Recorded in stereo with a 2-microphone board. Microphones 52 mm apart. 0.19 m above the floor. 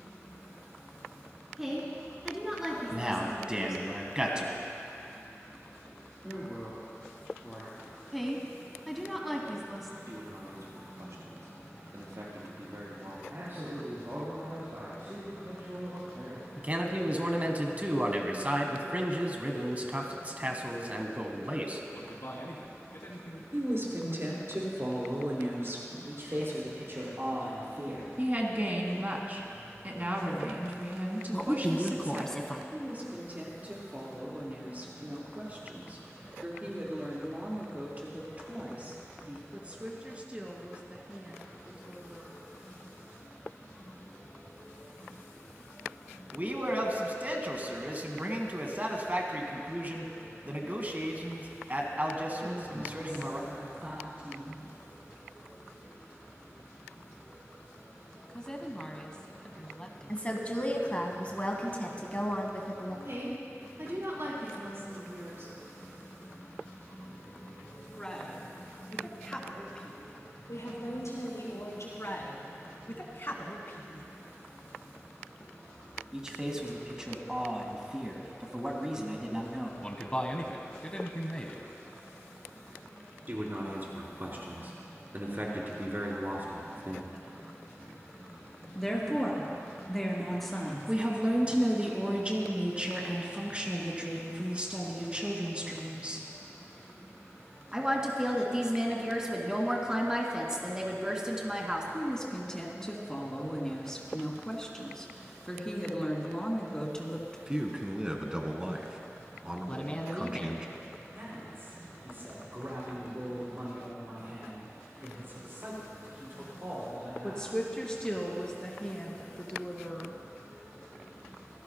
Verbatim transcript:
Hey, I do not like this. Now, damn it, I've got to. Hey, I do not like this lesson. The canopy was ornamented too on every side with fringes, ribbons, tufts, tassels, and gold lace. He was content to follow against each face with a picture of awe and fear. He had gained much. It now remained for him to question success. If I he was content to follow and ask no questions, for he had learned long ago to look twice. But swifter still was the hand before the We were of substantial service in bringing to a satisfactory conclusion the negotiations at Algeciras concerning Morocco. Cosette and Marius had been elected. And so Julia Cloud was well content to go on with her beloved. Hey, I do not like this lesson of yours. Right, with a capital P. We have learned to know the origin. Right, with a capital P. Each face was a picture of awe and fear, but for what reason I did not know. One could buy anything, get anything made. He would not answer my questions, and affected to be very lofty and thin. Therefore, they are non-science. We have learned to know the origin, nature, and function of the dream from the study of children's dreams. I want to feel that these men of yours would no more climb my fence than they would burst into my house. He was content to follow and ask no questions, for he had learned long ago to look. Few can live a double life. Honorable, let a man live in. Grabbing the roll of money out of my hand, in his excitement, he took all. But swifter still was the hand of the deliverer.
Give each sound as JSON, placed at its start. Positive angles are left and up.
{"t": 1.6, "sound": "a woman speaking", "side_deg": -10, "distance_m": 3.0}
{"t": 2.9, "sound": "a man speaking", "side_deg": -20, "distance_m": 1.3}
{"t": 6.2, "sound": "a man speaking", "side_deg": 0, "distance_m": 4.5}
{"t": 8.1, "sound": "a woman speaking", "side_deg": 0, "distance_m": 1.1}
{"t": 10.1, "sound": "a man speaking", "side_deg": -75, "distance_m": 4.0}
{"t": 13.3, "sound": "a man speaking", "side_deg": -55, "distance_m": 5.0}
{"t": 16.6, "sound": "a man speaking", "side_deg": -30, "distance_m": 1.2}
{"t": 21.9, "sound": "a man speaking", "side_deg": 60, "distance_m": 2.5}
{"t": 23.5, "sound": "a woman speaking", "side_deg": -55, "distance_m": 4.0}
{"t": 26.1, "sound": "a man speaking", "side_deg": -55, "distance_m": 6.0}
{"t": 28.2, "sound": "a woman speaking", "side_deg": -35, "distance_m": 2.0}
{"t": 31.3, "sound": "a woman speaking", "side_deg": 10, "distance_m": 1.6}
{"t": 32.7, "sound": "a woman speaking", "side_deg": -30, "distance_m": 4.0}
{"t": 39.5, "sound": "a woman speaking", "side_deg": -25, "distance_m": 2.5}
{"t": 46.3, "sound": "a man speaking", "side_deg": -35, "distance_m": 1.6}
{"t": 52.4, "sound": "a woman speaking", "side_deg": -30, "distance_m": 3.0}
{"t": 58.3, "sound": "a woman speaking", "side_deg": 15, "distance_m": 1.1}
{"t": 60.1, "sound": "a woman speaking", "side_deg": 25, "distance_m": 1.4}
{"t": 63.0, "sound": "a woman speaking", "side_deg": -55, "distance_m": 5.0}
{"t": 68.0, "sound": "a man speaking", "side_deg": 15, "distance_m": 2.5}
{"t": 70.5, "sound": "a woman speaking", "side_deg": 75, "distance_m": 5.5}
{"t": 72.0, "sound": "a man speaking", "side_deg": 50, "distance_m": 1.7}
{"t": 76.1, "sound": "a man speaking", "side_deg": -15, "distance_m": 1.7}
{"t": 79.8, "sound": "a man speaking", "side_deg": 20, "distance_m": 1.2}
{"t": 83.3, "sound": "a man speaking", "side_deg": -40, "distance_m": 3.5}
{"t": 88.8, "sound": "a woman speaking", "side_deg": 5, "distance_m": 3.5}
{"t": 90.9, "sound": "a woman speaking", "side_deg": -25, "distance_m": 2.5}
{"t": 97.7, "sound": "a woman speaking", "side_deg": -15, "distance_m": 2.5}
{"t": 101.9, "sound": "a woman speaking", "side_deg": 15, "distance_m": 2.0}
{"t": 107.5, "sound": "a man speaking", "side_deg": -20, "distance_m": 1.6}
{"t": 109.7, "sound": "a man speaking", "side_deg": 20, "distance_m": 1.4}
{"t": 111.2, "sound": "a man speaking", "side_deg": -50, "distance_m": 6.0}
{"t": 117.2, "sound": "a woman speaking", "side_deg": 20, "distance_m": 2.5}